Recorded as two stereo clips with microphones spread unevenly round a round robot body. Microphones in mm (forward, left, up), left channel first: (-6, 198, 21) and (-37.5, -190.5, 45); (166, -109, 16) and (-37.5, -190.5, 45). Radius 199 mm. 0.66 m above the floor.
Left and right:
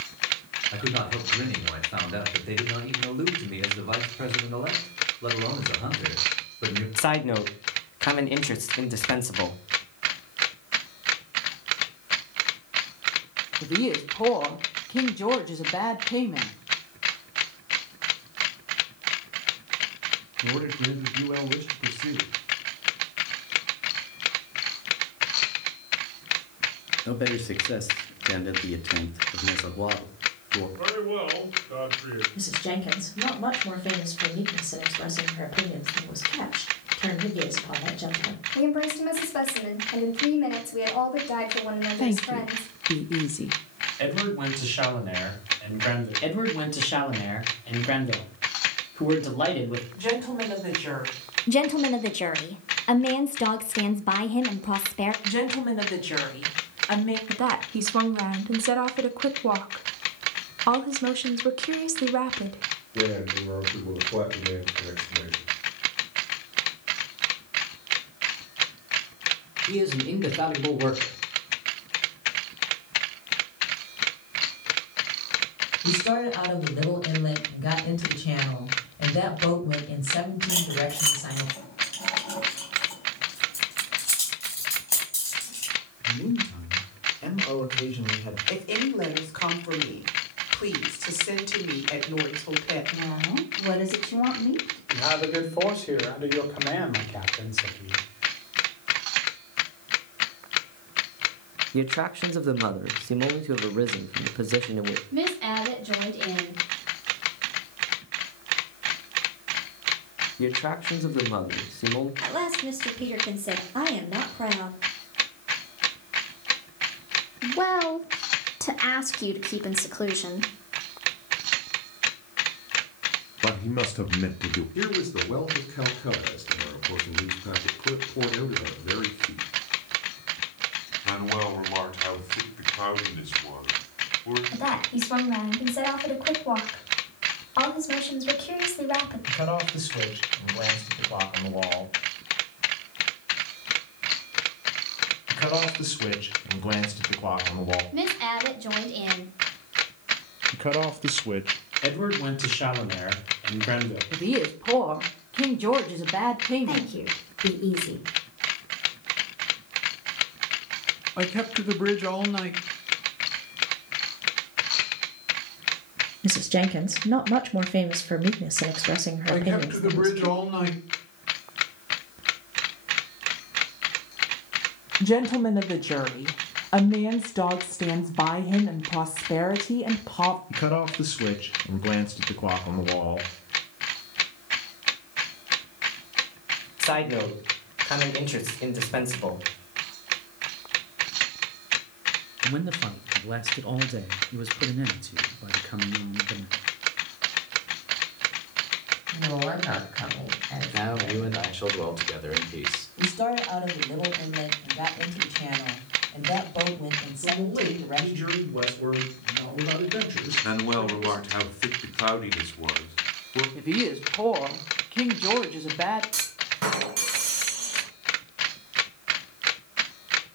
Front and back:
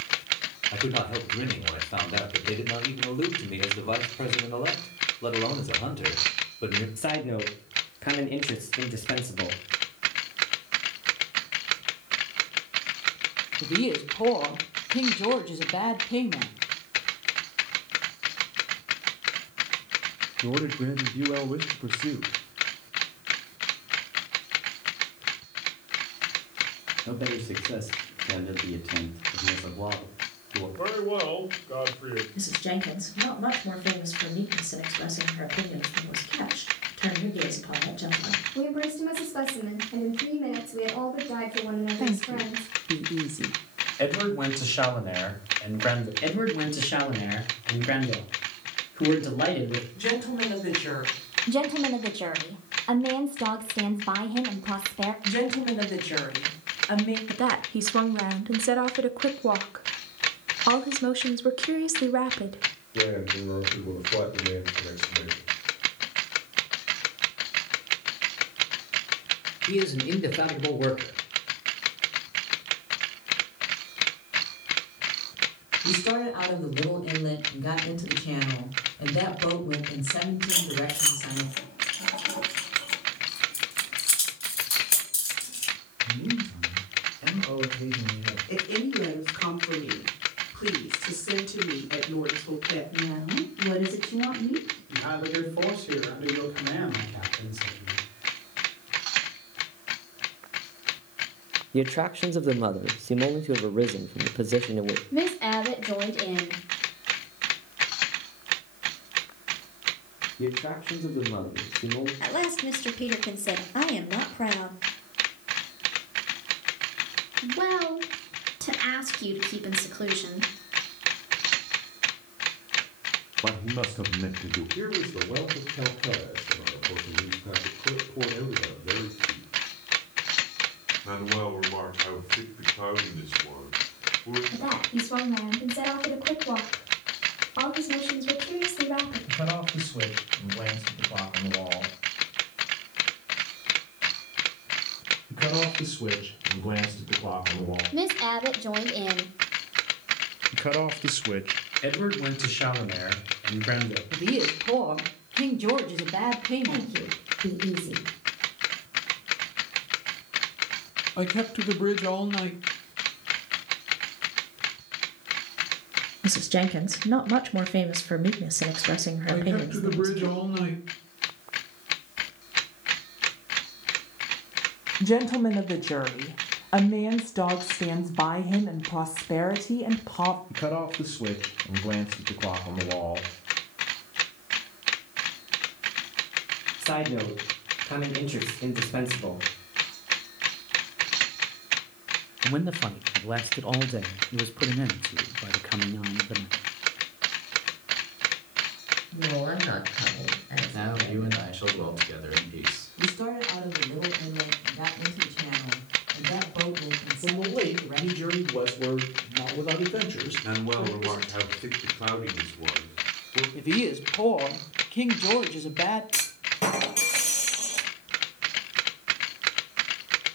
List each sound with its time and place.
0.7 s a man speaking: 30° right, 2.5 m
7.0 s a man speaking: 65° left, 0.8 m
13.6 s a woman speaking: 20° left, 0.9 m
20.4 s a man speaking: 85° right, 0.9 m
27.1 s a man speaking: 135° left, 1.2 m
30.8 s a man speaking: 45° right, 3 m
32.4 s a woman speaking: 10° left, 2.5 m
38.5 s a woman speaking: 100° left, 2 m
42.0 s a woman speaking: 120° left, 0.5 m
44.0 s a man speaking: 55° right, 3 m
46.2 s a man speaking: 20° left, 1.5 m
49.9 s a woman speaking: 10° right, 4 m
51.5 s a woman speaking: 135° left, 0.8 m
55.2 s a woman speaking: 35° left, 1.5 m
57.3 s a woman speaking: 140° right, 0.9 m
63.0 s a man speaking: 20° right, 3 m
69.7 s a man speaking: 20° right, 1.9 m
75.8 s a woman speaking: 25° left, 2.5 m
80.5 s cutlery clinking: 5° left, 3.5 m
86.0 s a man speaking: 160° left, 2.5 m
88.5 s a woman speaking: 60° left, 2.5 m
92.9 s a woman speaking: 70° left, 1.6 m
94.9 s a man speaking: 165° left, 2.5 m
101.7 s a man speaking: 105° right, 0.6 m
105.1 s a woman speaking: 50° right, 1.6 m
110.4 s a man speaking: 70° left, 1.0 m
112.2 s a woman speaking: 20° right, 1.5 m
117.4 s a woman speaking: 165° left, 1.1 m
123.4 s a man speaking: 110° left, 0.6 m
124.8 s a man speaking: 125° left, 1.6 m
131.0 s a man speaking: 90° left, 2 m
134.5 s a woman speaking: 90° left, 3.5 m
139.3 s a man speaking: 110° left, 3 m
145.3 s a man speaking: 95° left, 1.9 m
147.9 s a woman speaking: 85° right, 1.3 m
150.5 s a man speaking: 160° right, 0.5 m
151.8 s a man speaking: 20° left, 1.9 m
154.1 s a woman speaking: straight behind, 1.1 m
156.7 s a woman speaking: 135° left, 2 m
161.2 s a man speaking: 5° left, 0.9 m
166.2 s a woman speaking: 160° right, 0.6 m
169.3 s a man speaking: 95° left, 2.0 m
175.0 s a woman speaking: 30° left, 0.7 m
180.5 s a man speaking: 90° left, 0.7 m
186.8 s a man speaking: 95° left, 2.5 m
192.4 s a man speaking: 65° right, 0.6 m
199.1 s a woman speaking: 5° right, 4 m
200.7 s a man speaking: 175° left, 2 m
203.0 s a woman speaking: 155° left, 3 m
207.2 s a man speaking: 35° right, 2.5 m
210.4 s a man speaking: 135° left, 1.5 m
213.6 s a woman speaking: 5° right, 0.9 m
216.1 s a clunk: 35° right, 2.5 m